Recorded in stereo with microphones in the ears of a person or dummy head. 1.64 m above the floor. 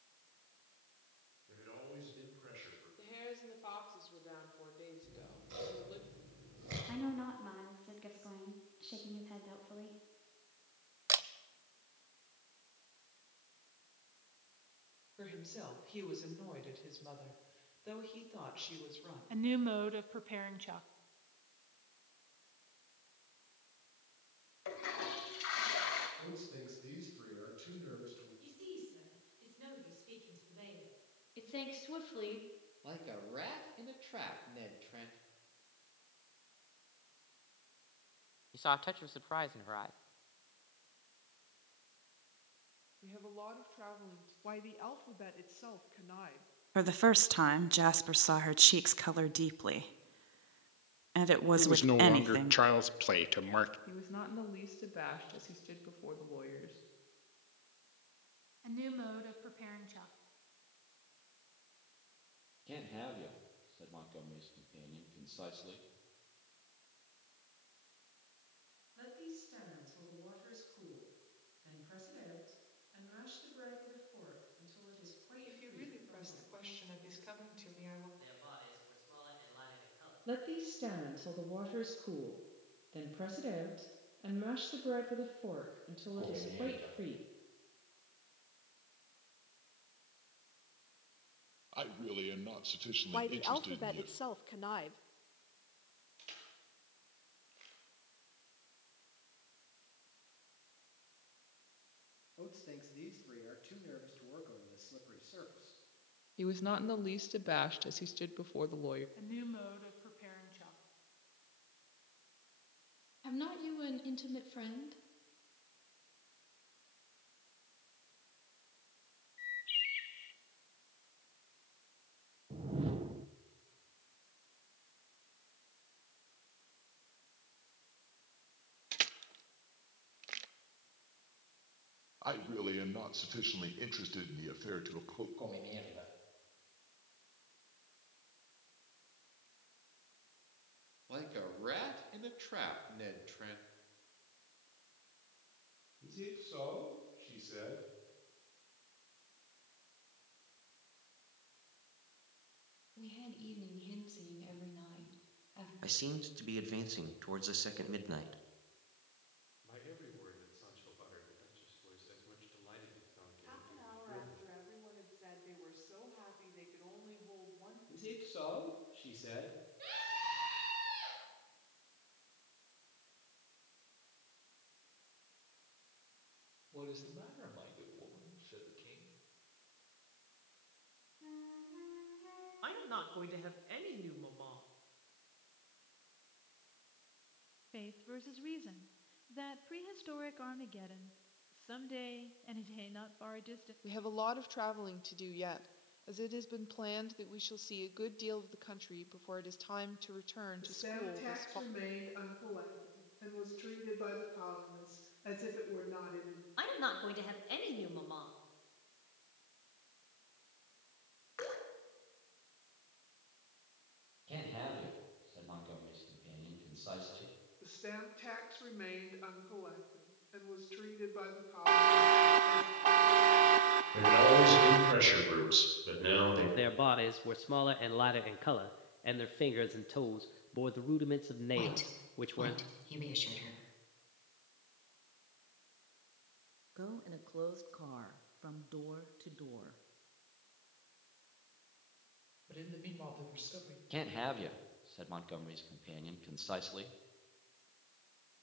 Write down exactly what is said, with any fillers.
The hares and the foxes were down four days ago. So li- I know not, Miles, said Gascoigne, shaking his head doubtfully. For himself, he was annoyed at his mother, though he thought she was right. A new mode of preparing chocolate. Prince thinks these three are too nervous to... You see, sir, it's no use speaking to the bailiff. It sank swiftly. Like a rat in a trap, Ned Trent. He saw a touch of surprise in her eyes. We have a lot of traveling. Why, the alphabet itself connived. For the first time, Jasper saw her cheeks color deeply. And it was, it was with no anything. longer child's play to mark. He was not in the least abashed as he stood before the lawyers. A new mode of preparing chocolate. Can't have you, said Montgomery's companion concisely. Let these stand till the water is cool. Then press it out and mash the bread with a fork until it is quite If you really press the question of his coming to me, I will... Their bodies were smaller and lighter in color. Let these stand till the water is cool. Then press it out and mash the bread with a fork until it is quite free. I really am not sufficiently Why, interested in you. Why, the alphabet itself connive. Oates thinks these three are too nervous to work over this slippery surface. He was not in the least abashed as he stood before the lawyer. A new mode of preparing chocolate. Have not you an intimate friend? I really am not sufficiently interested in the affair to oppose. Come mierda. Like a rat in a trap, Ned Trent. Is it so? She said. We had evening hymn singing every night. After I seemed to be advancing towards the second midnight. My every word that Sancho uttered, the Duchess was as much delighted with Don Quixote. Half an hour after everyone had said they were so happy they could only hold one... Is it so? She said. What is the matter, my good woman? Said the king. I am not going to have any new mamma. Faith versus reason. That prehistoric Armageddon. Someday, and a day not far distant. We have a lot of traveling to do yet, as it has been planned that we shall see a good deal of the country before it is time to return the to school. The tax remained uncollected and was treated by the colonists as if it were not in the... I am not going to have any new mamma. Can't have you, said Montgomery's companion concisely. The stamp tax remained uncollected and was treated by the colonists. There had always been pressure groups, but now they... Their bodies were smaller and lighter in color, and their fingers and toes bore the rudiments of nails, Wait, which were... Wait, he reassured her. Go in a closed car from door to door. But in the meanwhile, they were discovering... Can't have you, said Montgomery's companion concisely.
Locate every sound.
1.5 s a man speaking: 65° right (ahead or behind), 6.5 m; by 2.9 s 55° right (ahead or behind), 6 m
3.0 s a woman speaking: 20° left (ahead or behind), 4 m
5.0 s scissors: 65° right (ahead or behind), 9.5 m
6.9 s a woman speaking: 5° right (ahead or behind), 3 m
11.1 s a camera shutter: 20° right (ahead or behind), 0.6 m
15.2 s a woman speaking: 5° right (ahead or behind), 6 m
19.3 s a woman speaking: 40° right (ahead or behind), 0.9 m
24.6 s a toilet flushing: 60° left (ahead or behind), 3 m
26.2 s a man speaking: 80° right, 10 m
28.4 s a woman speaking: 80° right, 9 m
31.4 s a woman speaking: 30° left (ahead or behind), 5 m
32.8 s a man speaking: 30° right (ahead or behind), 2.5 m
38.5 s a man speaking: 20° left (ahead or behind), 0.6 m
43.0 s a woman speaking: 10° right (ahead or behind), 2.0 m
44.4 s a woman speaking: 40° left (ahead or behind), 1.5 m
46.8 s a woman speaking: 65° right (ahead or behind), 0.6 m
51.6 s a man speaking: 75° left (ahead or behind), 1.0 m
53.9 s a woman speaking: 50° left (ahead or behind), 2.5 m
58.6 s a woman speaking: 65° right (ahead or behind), 1.8 m
62.7 s a man speaking: centre (ahead or behind), 3 m
69.0 s a woman speaking: 85° right, 9 m
75.5 s a woman speaking: 5° right (ahead or behind), 7 m
78.2 s a man speaking: 75° right (ahead or behind), 6.5 m
80.3 s a woman speaking: 30° right (ahead or behind), 2.5 m
86.2 s a man speaking: 35° right (ahead or behind), 3 m
91.7 s a man speaking: 30° right (ahead or behind), 1.7 m
93.1 s a woman speaking: 25° left (ahead or behind), 0.7 m
96.2 s crushing: 40° right (ahead or behind), 5.5 m
102.4 s a man speaking: 45° left (ahead or behind), 2.5 m
106.4 s a woman speaking: 50° left (ahead or behind), 1.0 m
109.2 s a woman speaking: 50° left (ahead or behind), 2.5 m
113.2 s a woman speaking: 25° left (ahead or behind), 3 m
119.4 s a bird: 40° left (ahead or behind), 0.9 m
122.5 s a whoosh: 35° right (ahead or behind), 0.9 m
128.9 s crushing: 40° right (ahead or behind), 0.5 m
132.2 s a man speaking: 20° right (ahead or behind), 1.6 m
135.4 s a man speaking: 20° right (ahead or behind), 4 m
141.1 s a man speaking: 60° right (ahead or behind), 3 m
146.0 s a man speaking: 15° right (ahead or behind), 7 m
153.0 s a woman speaking: 25° left (ahead or behind), 7.5 m
155.8 s a man speaking: 75° right (ahead or behind), 1.7 m
159.6 s a man speaking: 30° left (ahead or behind), 5 m
163.4 s a woman speaking: 10° right (ahead or behind), 5.5 m
167.9 s a man speaking: 35° left (ahead or behind), 4.5 m
169.8 s a scream: 55° right (ahead or behind), 9 m
176.7 s a man speaking: 20° right (ahead or behind), 7 m
181.2 s a flute: 10° right (ahead or behind), 7 m
182.6 s a woman speaking: 60° right (ahead or behind), 2 m
187.7 s a woman speaking: 5° left (ahead or behind), 0.8 m
193.8 s a woman speaking: 20° left (ahead or behind), 0.8 m
200.6 s a woman speaking: 45° left (ahead or behind), 4.5 m
206.6 s a woman speaking: 85° left, 3 m
211.4 s dripping: 15° left (ahead or behind), 5.5 m
214.3 s a man speaking: 30° right (ahead or behind), 8.5 m
217.6 s a woman speaking: 10° left (ahead or behind), 4 m
221.7 s a buzzer: 50° right (ahead or behind), 0.6 m
223.9 s a man speaking: 65° right (ahead or behind), 7.5 m
226.5 s a man speaking: 25° left (ahead or behind), 0.5 m
231.6 s a woman speaking: 40° left (ahead or behind), 6 m
236.8 s a woman speaking: 65° right (ahead or behind), 0.8 m
242.5 s a woman speaking: 10° right (ahead or behind), 6.5 m
243.9 s a man speaking: centre (ahead or behind), 1.8 m